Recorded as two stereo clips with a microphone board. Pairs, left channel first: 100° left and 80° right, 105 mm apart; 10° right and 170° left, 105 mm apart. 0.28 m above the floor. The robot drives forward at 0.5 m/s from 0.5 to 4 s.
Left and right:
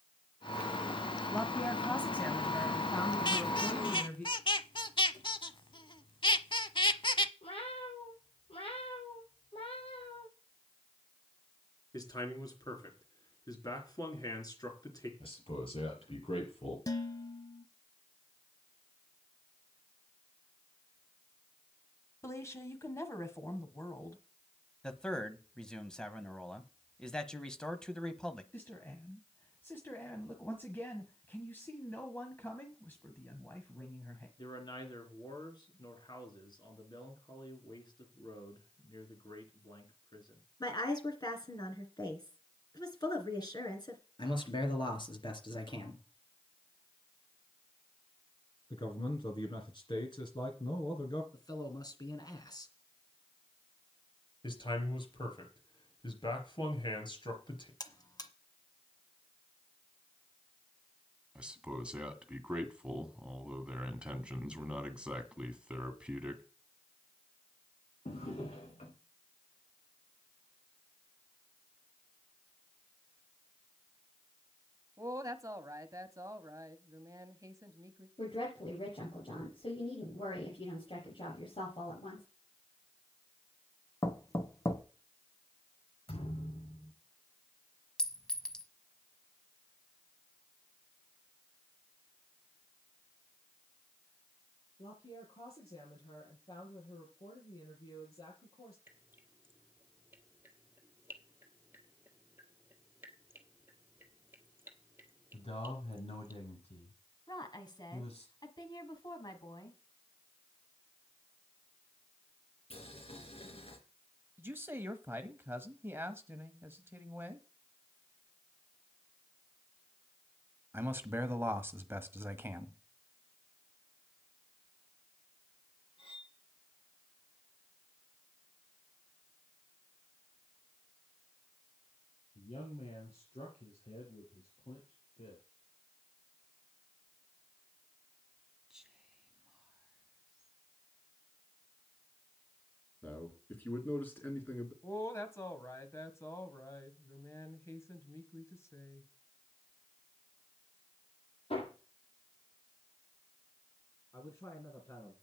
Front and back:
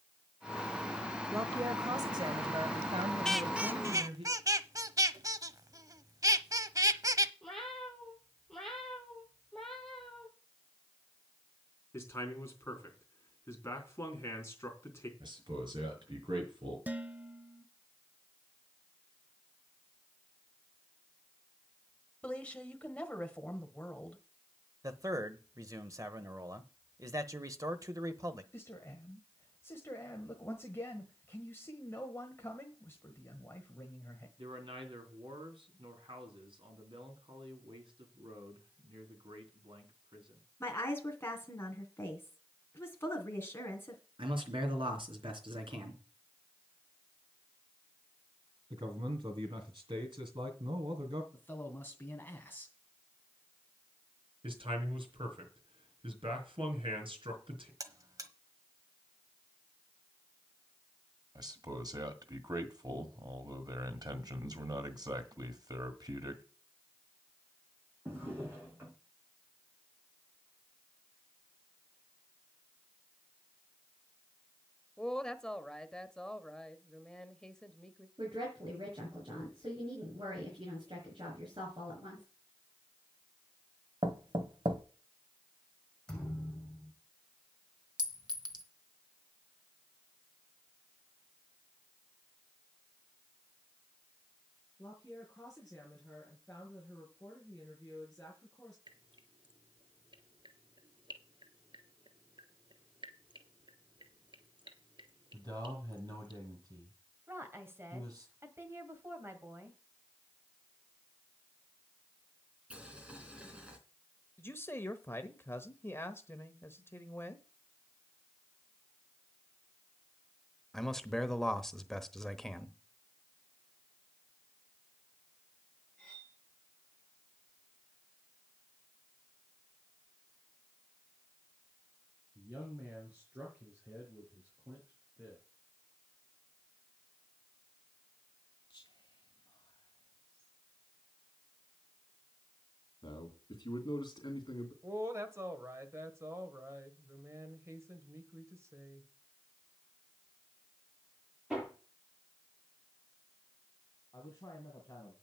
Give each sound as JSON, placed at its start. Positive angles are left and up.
{"t": 1.3, "sound": "a woman speaking", "azimuth_deg": 150, "distance_m": 0.9}
{"t": 3.2, "sound": "a squeak", "azimuth_deg": 70, "distance_m": 0.5}
{"t": 7.4, "sound": "a cat meowing", "azimuth_deg": 75, "distance_m": 2.5}
{"t": 11.9, "sound": "a man speaking", "azimuth_deg": 55, "distance_m": 3.5}
{"t": 15.2, "sound": "a man speaking", "azimuth_deg": 125, "distance_m": 5.0}
{"t": 16.9, "sound": "dishes clattering", "azimuth_deg": 105, "distance_m": 0.9}
{"t": 22.2, "sound": "a woman speaking", "azimuth_deg": 60, "distance_m": 1.6}
{"t": 24.8, "sound": "a man speaking", "azimuth_deg": 175, "distance_m": 1.0}
{"t": 28.5, "sound": "a man speaking", "azimuth_deg": 40, "distance_m": 1.4}
{"t": 34.4, "sound": "a man speaking", "azimuth_deg": 140, "distance_m": 3.0}
{"t": 40.6, "sound": "a woman speaking", "azimuth_deg": 55, "distance_m": 2.5}
{"t": 44.2, "sound": "a man speaking", "azimuth_deg": 135, "distance_m": 3.0}
{"t": 48.7, "sound": "a man speaking", "azimuth_deg": 135, "distance_m": 2.0}
{"t": 51.3, "sound": "a man speaking", "azimuth_deg": 55, "distance_m": 2.5}
{"t": 54.4, "sound": "a man speaking", "azimuth_deg": 140, "distance_m": 4.0}
{"t": 57.8, "sound": "a buzzer", "azimuth_deg": 125, "distance_m": 1.2}
{"t": 61.4, "sound": "a man speaking", "azimuth_deg": -155, "distance_m": 1.7}
{"t": 68.0, "sound": "a drawer", "azimuth_deg": 100, "distance_m": 4.0}
{"t": 75.0, "sound": "a woman speaking", "azimuth_deg": -90, "distance_m": 1.0}
{"t": 78.2, "sound": "a woman speaking", "azimuth_deg": 125, "distance_m": 5.0}
{"t": 84.0, "sound": "knocking", "azimuth_deg": 145, "distance_m": 1.2}
{"t": 86.1, "sound": "a thud", "azimuth_deg": 70, "distance_m": 6.0}
{"t": 88.0, "sound": "a clink", "azimuth_deg": 180, "distance_m": 1.2}
{"t": 94.8, "sound": "a woman speaking", "azimuth_deg": 75, "distance_m": 4.0}
{"t": 98.9, "sound": "dripping", "azimuth_deg": -145, "distance_m": 1.4}
{"t": 105.3, "sound": "a man speaking", "azimuth_deg": 115, "distance_m": 8.0}
{"t": 107.3, "sound": "a woman speaking", "azimuth_deg": 110, "distance_m": 2.0}
{"t": 112.7, "sound": "boiling", "azimuth_deg": 90, "distance_m": 3.0}
{"t": 114.4, "sound": "a man speaking", "azimuth_deg": -45, "distance_m": 1.0}
{"t": 120.7, "sound": "a man speaking", "azimuth_deg": -95, "distance_m": 1.1}
{"t": 126.0, "sound": "cutlery clinking", "azimuth_deg": 70, "distance_m": 3.5}
{"t": 132.3, "sound": "a man speaking", "azimuth_deg": 95, "distance_m": 4.5}
{"t": 138.7, "sound": "whispering", "azimuth_deg": 0, "distance_m": 2.0}
{"t": 143.0, "sound": "a man speaking", "azimuth_deg": 30, "distance_m": 3.0}
{"t": 144.8, "sound": "a woman speaking", "azimuth_deg": 130, "distance_m": 1.4}
{"t": 151.5, "sound": "hammering", "azimuth_deg": 85, "distance_m": 7.5}
{"t": 154.1, "sound": "a man speaking", "azimuth_deg": 45, "distance_m": 3.0}